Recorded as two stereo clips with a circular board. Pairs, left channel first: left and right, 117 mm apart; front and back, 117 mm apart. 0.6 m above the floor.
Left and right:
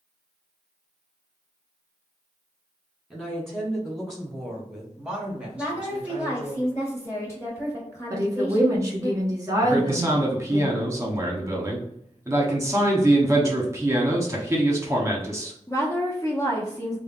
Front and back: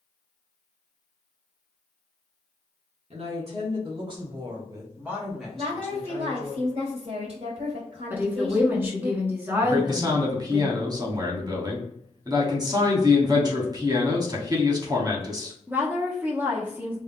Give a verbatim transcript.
and I attended the Luxembourg with modern Not masters, which every I life enjoyed. seems necessary to their perfect But if the women should even I desire heard the them, sound of a piano somewhere in the building, and I consigned the inventor of pianos to hideous tormentus. rather a free life seems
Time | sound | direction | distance
3.1 | a woman speaking | 175° left | 1.7 m
5.5 | a woman speaking | 150° left | 2 m
8.1 | a woman speaking | 120° right | 1.2 m
9.6 | a man speaking | 145° right | 1.0 m
15.7 | a woman speaking | 120° left | 0.8 m